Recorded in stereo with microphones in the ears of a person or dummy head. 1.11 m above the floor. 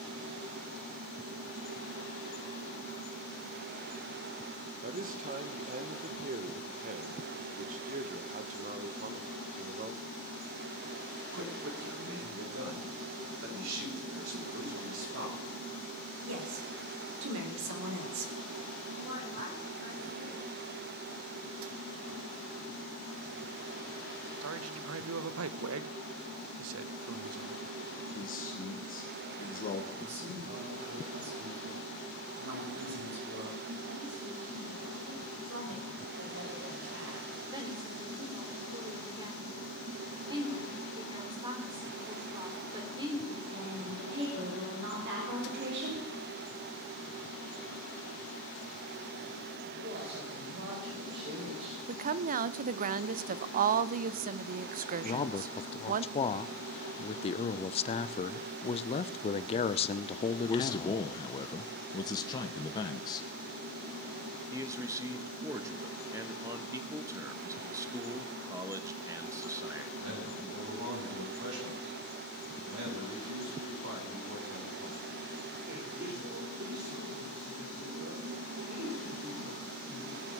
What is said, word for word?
By this time, the end of the period came, which Deirdre had to marry Conor to Revolt. Quick, quick, you're making your gun. Let me shoot the person brutally spawned. Yes, to marry someone else. What am I trying to do? Sorry, did you buy you of a pipe, Wag? He said, pulling his arm. He's sweet. He's welcome. We come now to the grandest of all the Yosemite excursions. Robert of Artois, with the Earl of Stafford, was left with a garrison to hold the town. Worst of all, however, was the strike in the banks. He has received cordially and on equal terms in school, college, and society. I have no longer impressions. Man, I refuse to fight in what I have done.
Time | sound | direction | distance
4.8 | a man speaking | 40° right (ahead or behind) | 0.9 m
11.3 | a man speaking | 65° right (ahead or behind) | 4.5 m
16.2 | a woman speaking | 70° right (ahead or behind) | 3.5 m
19.0 | a woman speaking | 85° right | 8.5 m
24.4 | a man speaking | 75° right (ahead or behind) | 0.6 m
28.1 | a man speaking | 45° left (ahead or behind) | 1.3 m
30.0 | a man speaking | 60° right (ahead or behind) | 7 m
33.6 | a woman speaking | 70° right (ahead or behind) | 8 m
35.5 | a woman speaking | 75° right (ahead or behind) | 4.5 m
37.5 | a woman speaking | 25° right (ahead or behind) | 3.5 m
43.5 | a woman speaking | 60° right (ahead or behind) | 4 m
49.7 | a man speaking | 55° right (ahead or behind) | 4.5 m
51.9 | a woman speaking | 45° right (ahead or behind) | 0.6 m
55.0 | a man speaking | 30° left (ahead or behind) | 0.7 m
60.5 | a man speaking | 25° left (ahead or behind) | 0.8 m
64.5 | a man speaking | 10° right (ahead or behind) | 1.2 m
70.0 | a man speaking | 80° right | 7.5 m
75.7 | a man speaking | 60° right (ahead or behind) | 5 m